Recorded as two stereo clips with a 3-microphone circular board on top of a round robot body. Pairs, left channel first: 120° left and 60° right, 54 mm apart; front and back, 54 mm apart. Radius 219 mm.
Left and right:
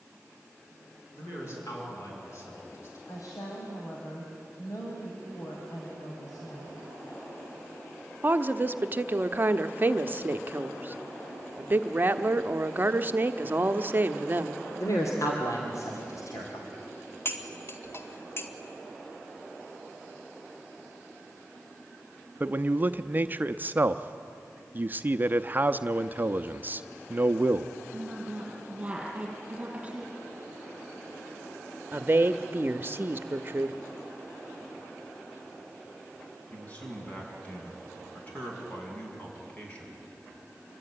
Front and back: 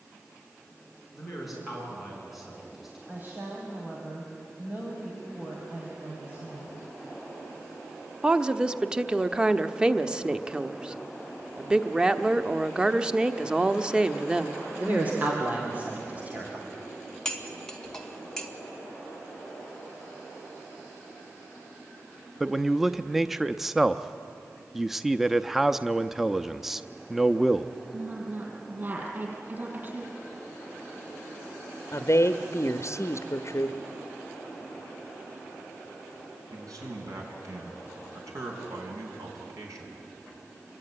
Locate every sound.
1.1 s a man speaking: 90° left, 8.5 m
3.1 s a woman speaking: 125° left, 4 m
8.2 s a woman speaking: 110° right, 1.2 m
14.8 s a man speaking: 120° left, 2.5 m
17.2 s cutlery clinking: 80° left, 1.8 m
22.4 s a man speaking: 95° right, 0.9 m
27.9 s a woman speaking: 125° right, 7.5 m
31.9 s a woman speaking: 10° right, 1.1 m
36.5 s a man speaking: 175° right, 5.5 m